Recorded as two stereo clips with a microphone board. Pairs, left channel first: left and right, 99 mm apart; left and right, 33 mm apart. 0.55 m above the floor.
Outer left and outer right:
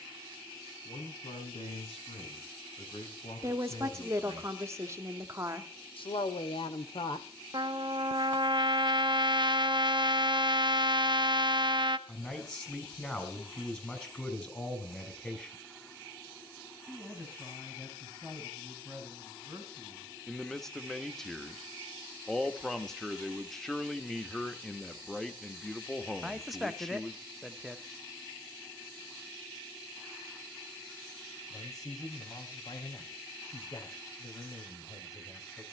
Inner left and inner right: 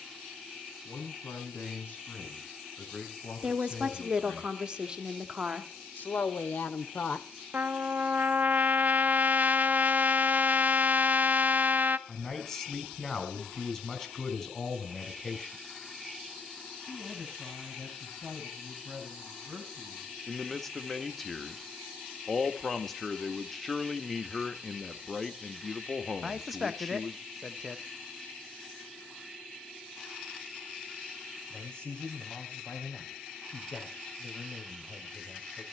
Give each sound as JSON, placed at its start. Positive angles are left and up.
{"t": 0.8, "sound": "a man speaking", "side_deg": 85, "distance_m": 5.0}
{"t": 3.4, "sound": "a woman speaking", "side_deg": -30, "distance_m": 1.3}
{"t": 6.0, "sound": "a woman speaking", "side_deg": 65, "distance_m": 1.4}
{"t": 7.5, "sound": "a trumpet", "side_deg": -50, "distance_m": 0.6}
{"t": 12.1, "sound": "a man speaking", "side_deg": 15, "distance_m": 3.0}
{"t": 16.9, "sound": "a man speaking", "side_deg": 5, "distance_m": 3.5}
{"t": 20.3, "sound": "a man speaking", "side_deg": 5, "distance_m": 1.1}
{"t": 26.2, "sound": "a man speaking", "side_deg": 0, "distance_m": 0.8}
{"t": 31.5, "sound": "a man speaking", "side_deg": 40, "distance_m": 3.5}